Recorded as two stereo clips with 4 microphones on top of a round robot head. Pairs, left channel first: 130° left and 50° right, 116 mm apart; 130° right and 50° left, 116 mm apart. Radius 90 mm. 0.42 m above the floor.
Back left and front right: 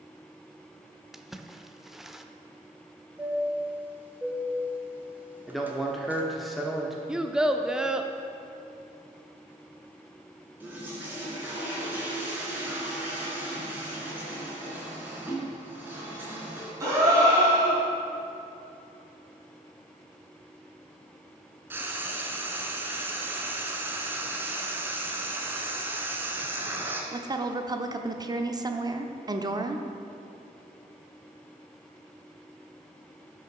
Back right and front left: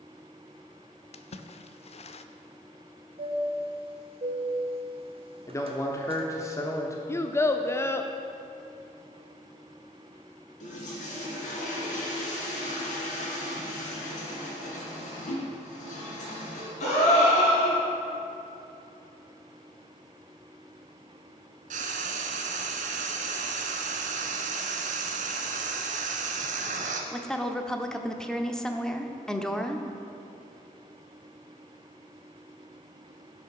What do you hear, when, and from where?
1.1 s a splash: 135° right, 0.6 m
3.2 s a chime: 25° left, 1.2 m
5.5 s a man speaking: 140° right, 1.0 m
7.1 s a child speaking: 125° right, 0.6 m
10.6 s a toilet flushing: 125° right, 2.5 m
16.8 s a gasp: 110° right, 3.5 m
21.7 s frying: 25° left, 0.9 m
27.1 s a woman speaking: 50° right, 0.9 m